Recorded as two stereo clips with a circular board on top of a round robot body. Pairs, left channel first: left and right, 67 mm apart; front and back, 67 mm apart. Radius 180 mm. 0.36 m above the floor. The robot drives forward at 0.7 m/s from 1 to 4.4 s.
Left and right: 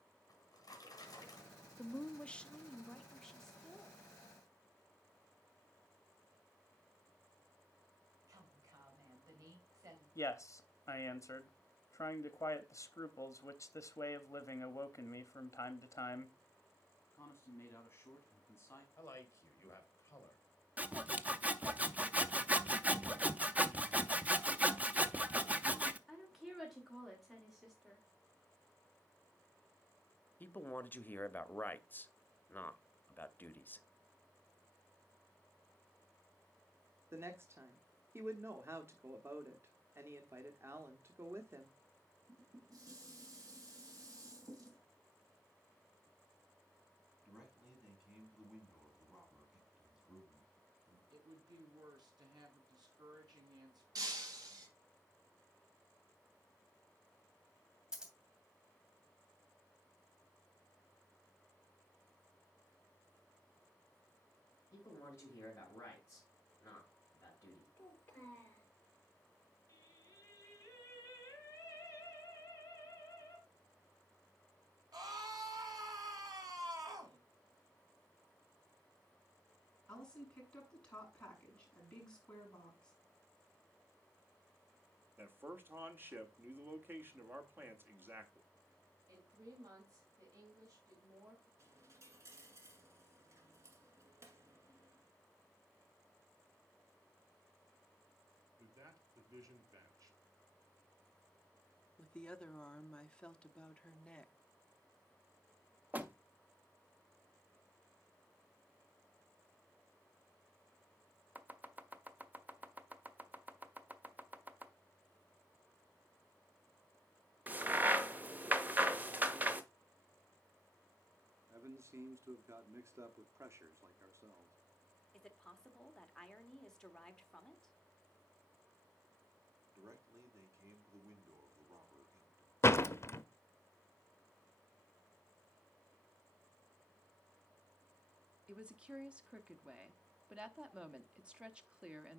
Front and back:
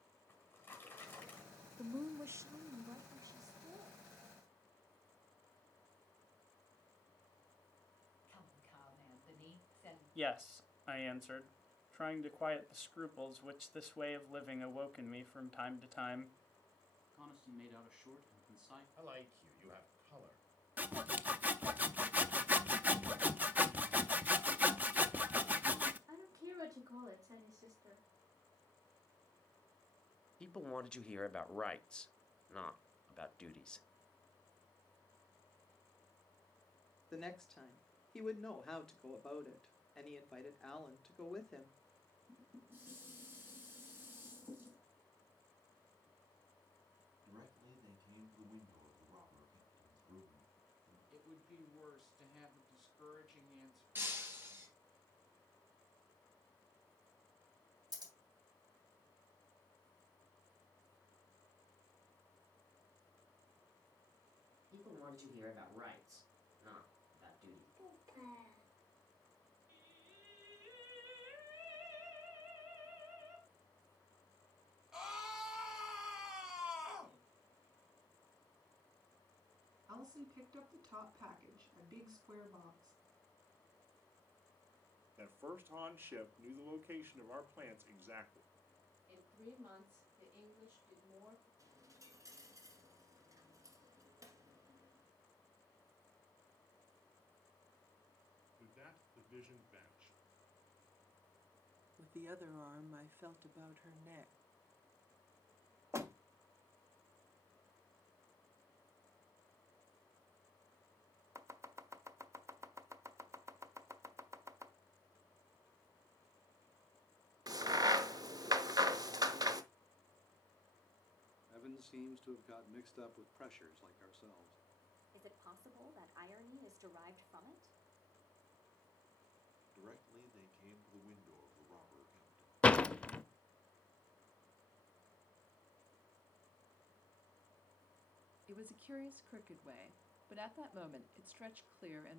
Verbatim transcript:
The moon was shining right where she stood. Come, come, Anthony, said... Yes, I answered, trying to quiet the scruples which this way of living awoke in me from time to time. Coniston made out a short and concise... I like you. You have color. I don't care what you call it, said his sister. People wanted you here about rights, not about duties. The next time, he would know how to go about it, and he invited Alan to go with him. Directly they came to the window of the robber victim's room. It would be worse to have a discouraging answer. People wanted you here about rights, not about duty. Allison picked up the top package, a big square box. That first Han ship knew the location of our plants exactly. In three months, the English did more. With that, the vision vanished. With the other arm, I felt about her neck. Evans seems to have got mixed up with pressures like ourselves. Is it possible that irony is derived from it? Directly they came to the window of the robber victim. It was a curious crooked way, but at that moment it stretched clear and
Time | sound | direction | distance
0.3 | a drawer | 60° left | 2.5 m
1.8 | a woman speaking | 130° left | 0.8 m
8.3 | a woman speaking | 65° right | 3 m
10.2 | a man speaking | 90° left | 1.0 m
17.1 | a man speaking | 110° left | 1.8 m
19.0 | a man speaking | 135° left | 2.5 m
20.8 | sawing | 140° right | 0.9 m
26.1 | a woman speaking | straight behind | 2.5 m
30.4 | a man speaking | 65° left | 0.8 m
37.1 | a woman speaking | 80° right | 1.2 m
42.3 | dishes clattering | 120° right | 2.5 m
47.2 | a man speaking | 170° right | 4 m
51.1 | a woman speaking | 90° right | 4 m
54.0 | breaking glass | 120° right | 3.5 m
57.9 | scissors | 170° right | 2.5 m
64.7 | a man speaking | 140° left | 4.5 m
67.8 | a child speaking | 155° left | 5 m
69.7 | singing | 135° left | 4.5 m
74.9 | a scream | 100° right | 3.5 m
79.9 | a woman speaking | 165° left | 5.5 m
85.2 | a man speaking | 135° right | 1.7 m
89.1 | a woman speaking | 115° right | 2.5 m
91.6 | a dropped coin | 140° right | 1.7 m
98.6 | a man speaking | 105° right | 2.5 m
102.0 | a woman speaking | 155° left | 0.9 m
105.9 | a door slam | 150° right | 1.2 m
111.3 | chopping | 150° right | 1.0 m
117.5 | a crack | 155° right | 0.8 m
121.5 | a man speaking | 80° right | 1.0 m
125.1 | a woman speaking | 170° left | 1.6 m
129.8 | a man speaking | 110° right | 1.9 m
132.6 | a door slam | 65° left | 0.7 m
138.5 | a woman speaking | 150° right | 1.1 m